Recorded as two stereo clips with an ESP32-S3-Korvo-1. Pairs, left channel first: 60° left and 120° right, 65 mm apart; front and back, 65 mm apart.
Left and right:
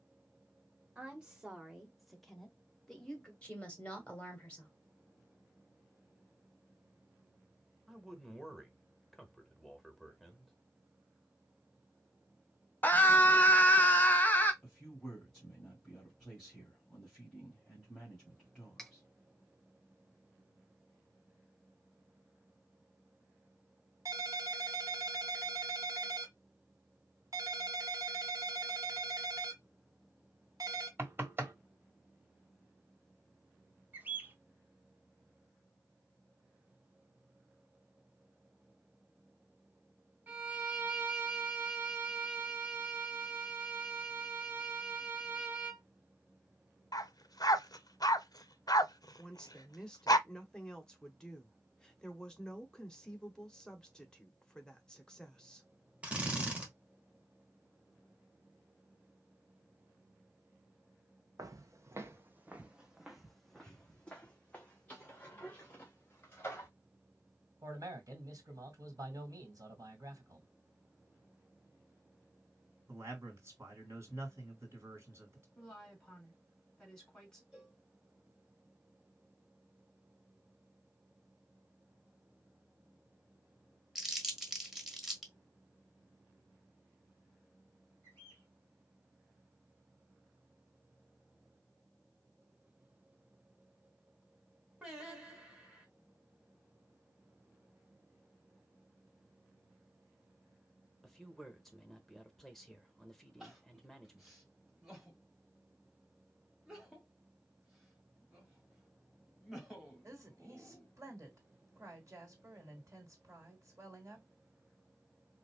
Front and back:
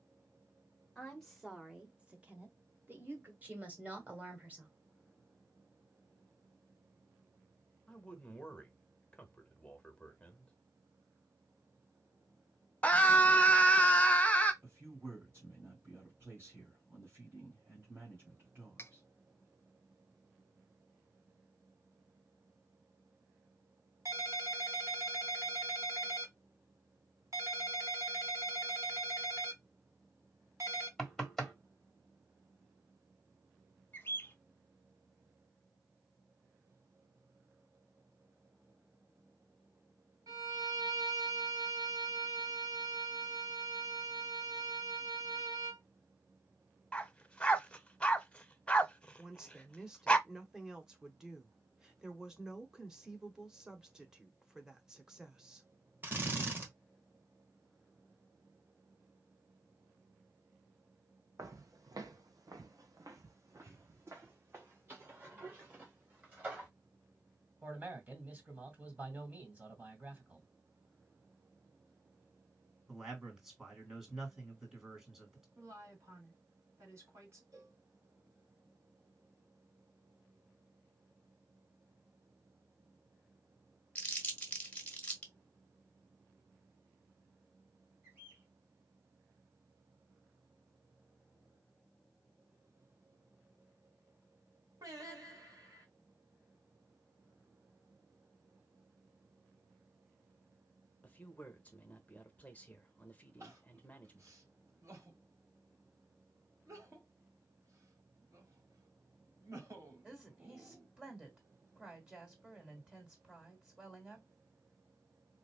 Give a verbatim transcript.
I'm sorry, said Kenneth, that you... She must not alarm herself. I wouldn't worry, comforted Walter Perkins. A few words may not be out of place here on the feeding and management of dogs. Once they missed it, nothing else would do. There was no conceivable substitute for that success. For an American, Miss Grammont was by no means autobiographical. The labyrinth spider knows nothing of the diversions of the... Rely upon it. That is quite... A few words may not be out of place here on the feeding and management. No. No. No. No. Isn't he splendid? Cried Jasper in intense pride, swelling up.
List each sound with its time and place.
0.9 s a woman speaking: 65° right, 1.1 m; by 3.3 s 140° left, 1.5 m
3.4 s a woman speaking: 125° left, 1.7 m
7.9 s a man speaking: 30° right, 1.1 m
12.8 s a scream: 40° left, 0.9 m
14.6 s a man speaking: 140° left, 2.5 m
18.8 s cutlery clinking: 20° right, 0.5 m
24.1 s a ringtone: 140° right, 1.4 m
31.0 s knocking: 80° right, 1.5 m
33.9 s a bird: 60° right, 0.8 m
40.3 s a violin: straight behind, 1.3 m
46.9 s a dog barking: 75° left, 0.6 m
49.2 s a woman speaking: 115° left, 1.0 m
56.0 s a drill: 175° right, 1.2 m
61.4 s footsteps: 145° right, 0.9 m; by 66.7 s 115° left, 2.5 m
67.6 s a man speaking: 120° right, 2.0 m
72.9 s a man speaking: 105° right, 2.0 m
75.5 s a woman speaking: 140° left, 3 m
77.5 s a cowbell: 165° left, 1.7 m
84.0 s crumpling: 35° right, 1.2 m
88.0 s a bird: 125° left, 2.5 m
94.8 s singing: 160° left, 2.0 m
101.0 s a man speaking: 15° right, 0.9 m
103.4 s crying: 155° left, 2 m
110.0 s a woman speaking: 115° right, 2.0 m